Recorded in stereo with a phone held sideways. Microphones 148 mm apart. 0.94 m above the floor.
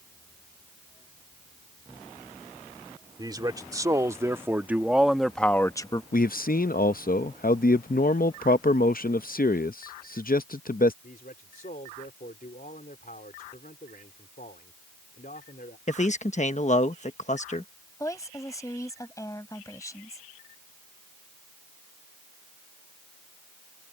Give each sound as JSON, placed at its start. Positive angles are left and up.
{"t": 3.2, "sound": "a man speaking", "side_deg": -25}
{"t": 6.1, "sound": "a man speaking", "side_deg": 75}
{"t": 11.0, "sound": "a man speaking", "side_deg": 75}
{"t": 15.9, "sound": "a man speaking", "side_deg": 50}
{"t": 18.0, "sound": "a woman speaking", "side_deg": 20}